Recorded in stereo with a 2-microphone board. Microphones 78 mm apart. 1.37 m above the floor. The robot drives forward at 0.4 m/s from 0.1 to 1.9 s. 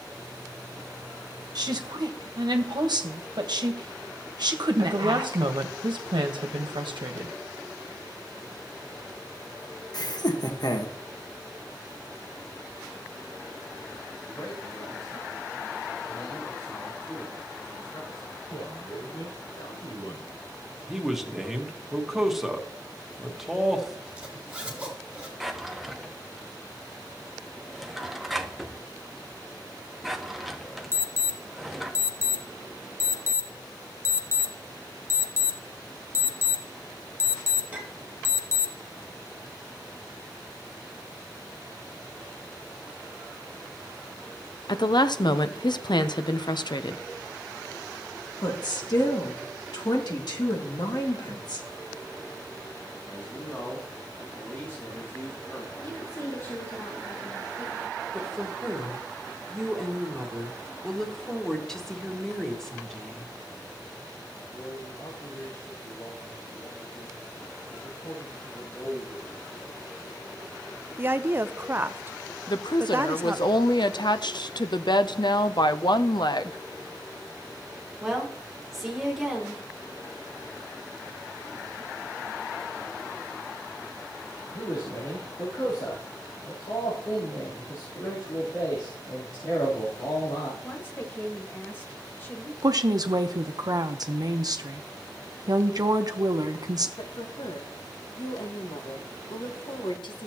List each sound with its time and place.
1.6 s a woman speaking: 60° right (ahead or behind), 1.3 m; by 5.4 s 65° right (ahead or behind), 1.2 m
4.8 s a woman speaking: 80° right, 1.2 m
9.9 s laughter: 60° left (ahead or behind), 1.4 m
14.2 s a man speaking: 50° left (ahead or behind), 4 m
18.5 s a man speaking: 70° left (ahead or behind), 5 m
20.9 s a man speaking: 5° right (ahead or behind), 1.4 m
24.1 s a zipper: 15° right (ahead or behind), 2.5 m
25.4 s a drawer: centre (ahead or behind), 0.9 m
30.9 s an alarm: 30° left (ahead or behind), 0.9 m
37.7 s a clink: 20° right (ahead or behind), 1.9 m
44.7 s a woman speaking: 70° left (ahead or behind), 0.6 m
48.4 s a woman speaking: 65° left (ahead or behind), 2 m
53.1 s a man speaking: 25° left (ahead or behind), 2.5 m
55.8 s a woman speaking: 35° left (ahead or behind), 2.5 m
58.1 s a woman speaking: 5° left (ahead or behind), 1.5 m
64.5 s a man speaking: 45° left (ahead or behind), 7 m
71.0 s a woman speaking: 30° right (ahead or behind), 0.5 m
72.5 s a woman speaking: 70° left (ahead or behind), 0.5 m
78.0 s a woman speaking: centre (ahead or behind), 4 m
84.5 s a man speaking: 55° left (ahead or behind), 3.5 m
90.6 s a woman speaking: 25° left (ahead or behind), 1.6 m
92.6 s a woman speaking: 55° right (ahead or behind), 0.9 m
97.0 s a woman speaking: 90° left, 1.5 m